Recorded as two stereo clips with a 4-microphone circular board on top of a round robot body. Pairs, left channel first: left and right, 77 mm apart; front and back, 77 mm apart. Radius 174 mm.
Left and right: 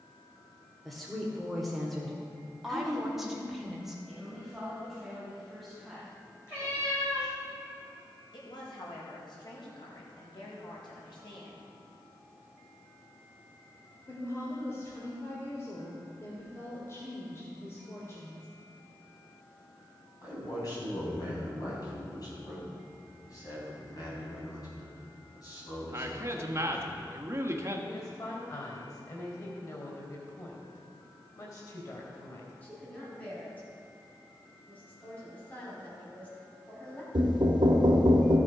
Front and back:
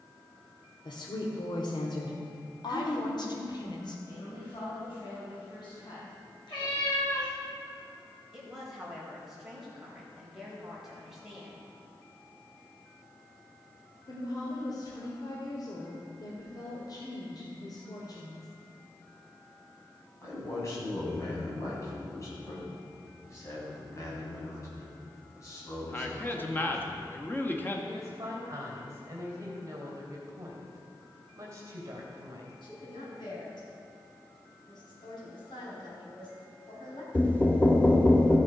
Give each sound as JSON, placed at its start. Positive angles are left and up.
{"t": 0.8, "sound": "a woman speaking", "azimuth_deg": 0, "distance_m": 1.7}
{"t": 2.6, "sound": "a woman speaking", "azimuth_deg": -5, "distance_m": 2.5}
{"t": 4.1, "sound": "a woman speaking", "azimuth_deg": 0, "distance_m": 4.0}
{"t": 6.5, "sound": "a cat meowing", "azimuth_deg": 30, "distance_m": 5.0}
{"t": 8.3, "sound": "a woman speaking", "azimuth_deg": 95, "distance_m": 4.0}
{"t": 14.1, "sound": "a woman speaking", "azimuth_deg": 35, "distance_m": 2.0}
{"t": 20.2, "sound": "a man speaking", "azimuth_deg": 50, "distance_m": 4.5}
{"t": 25.9, "sound": "a man speaking", "azimuth_deg": -55, "distance_m": 1.8}
{"t": 27.9, "sound": "a woman speaking", "azimuth_deg": 135, "distance_m": 3.5}
{"t": 32.6, "sound": "a woman speaking", "azimuth_deg": 20, "distance_m": 5.0}
{"t": 37.1, "sound": "knocking", "azimuth_deg": -70, "distance_m": 1.4}